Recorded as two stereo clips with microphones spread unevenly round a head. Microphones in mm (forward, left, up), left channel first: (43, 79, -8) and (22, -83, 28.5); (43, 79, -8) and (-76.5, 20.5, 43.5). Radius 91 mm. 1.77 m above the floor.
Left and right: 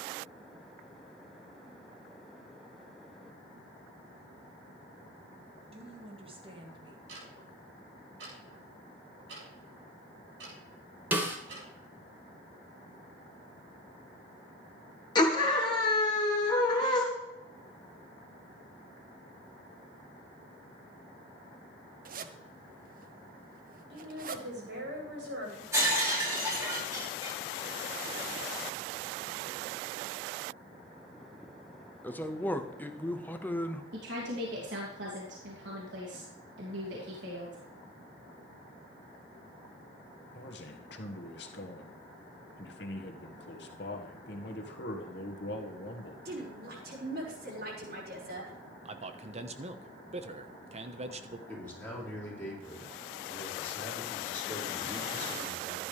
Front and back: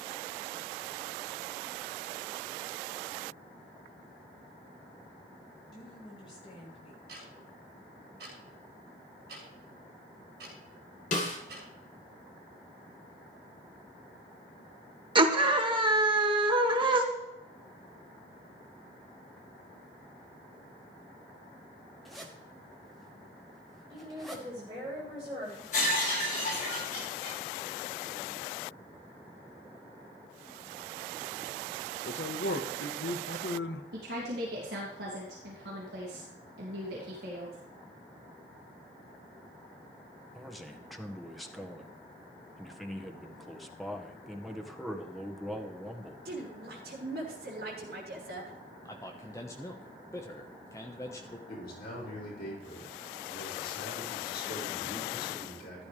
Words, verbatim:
Is very reserved. Does that work? If you put it in... He tried to make it sound pleasant and commonplace and knew that he failed. Tarzan turned away scowling, and if any had been close by, they might have heard a low growl or rumble. Delighted, most delighted, my dear sir. I bought condensed milk, bitter, canned vegetable. It was now nearly daybreak.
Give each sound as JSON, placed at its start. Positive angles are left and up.
{"t": 5.6, "sound": "a woman speaking", "azimuth_deg": -45, "distance_m": 4.0}
{"t": 7.1, "sound": "ticking", "azimuth_deg": -125, "distance_m": 7.0}
{"t": 11.1, "sound": "a snare drum", "azimuth_deg": -20, "distance_m": 2.5}
{"t": 15.2, "sound": "a scream", "azimuth_deg": 150, "distance_m": 3.0}
{"t": 22.1, "sound": "a zipper", "azimuth_deg": -70, "distance_m": 0.9}
{"t": 23.9, "sound": "a woman speaking", "azimuth_deg": -85, "distance_m": 8.5}
{"t": 25.7, "sound": "breaking glass", "azimuth_deg": -25, "distance_m": 7.0}
{"t": 32.0, "sound": "a man speaking", "azimuth_deg": -5, "distance_m": 1.3}
{"t": 33.9, "sound": "a woman speaking", "azimuth_deg": -130, "distance_m": 3.0}
{"t": 40.4, "sound": "a man speaking", "azimuth_deg": 115, "distance_m": 1.7}
{"t": 46.2, "sound": "a woman speaking", "azimuth_deg": -135, "distance_m": 5.0}
{"t": 48.9, "sound": "a man speaking", "azimuth_deg": -55, "distance_m": 1.3}
{"t": 51.5, "sound": "a man speaking", "azimuth_deg": 5, "distance_m": 5.5}